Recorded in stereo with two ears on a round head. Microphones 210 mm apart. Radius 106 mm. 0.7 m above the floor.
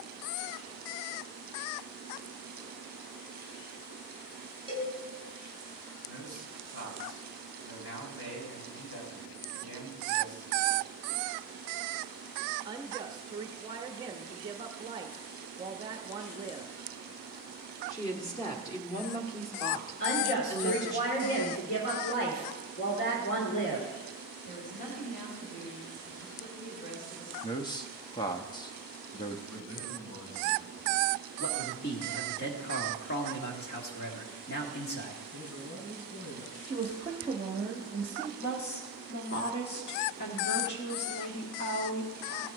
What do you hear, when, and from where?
4.7 s a cowbell: 25° left (ahead or behind), 2.5 m
6.1 s a man speaking: 60° left (ahead or behind), 3.5 m
12.7 s a woman speaking: 20° right (ahead or behind), 0.8 m
17.9 s a woman speaking: 15° left (ahead or behind), 1.4 m
20.0 s a woman speaking: 50° left (ahead or behind), 2 m
24.4 s a woman speaking: 35° left (ahead or behind), 4 m
27.4 s a man speaking: 20° left (ahead or behind), 0.8 m
29.5 s a man speaking: 75° left (ahead or behind), 4 m
31.4 s a man speaking: 45° left (ahead or behind), 1.7 m
35.3 s a man speaking: 60° left (ahead or behind), 6 m
36.7 s a woman speaking: 20° right (ahead or behind), 0.9 m
38.4 s a woman speaking: 45° left (ahead or behind), 1.6 m